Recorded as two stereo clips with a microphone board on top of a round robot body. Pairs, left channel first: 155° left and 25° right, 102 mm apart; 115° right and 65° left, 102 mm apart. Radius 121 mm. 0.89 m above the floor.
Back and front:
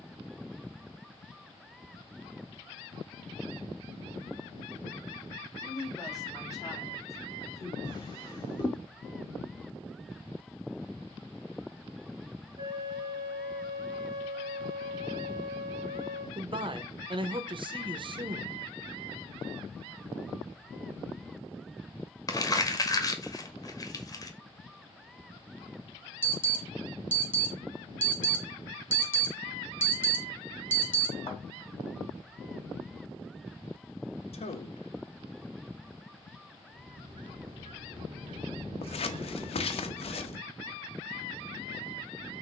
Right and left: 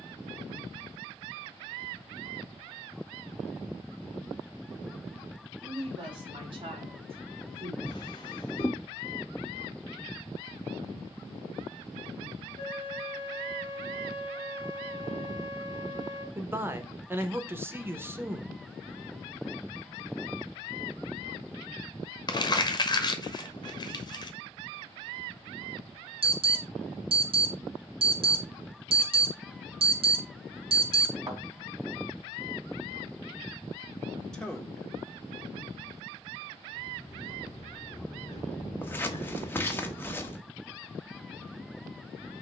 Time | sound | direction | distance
5.6 | a woman speaking | 110° left | 3 m
7.8 | a drawer | 155° right | 0.5 m
12.6 | a flute | 75° right | 1.7 m
16.4 | a man speaking | straight ahead | 1.3 m
22.3 | crumpling | 150° right | 1.4 m
26.2 | an alarm | 85° left | 3.5 m
31.3 | a thud | 120° left | 3 m
34.3 | a man speaking | 160° left | 1.3 m
36.7 | a sliding door | 60° right | 0.8 m
38.8 | scissors | 175° left | 1.0 m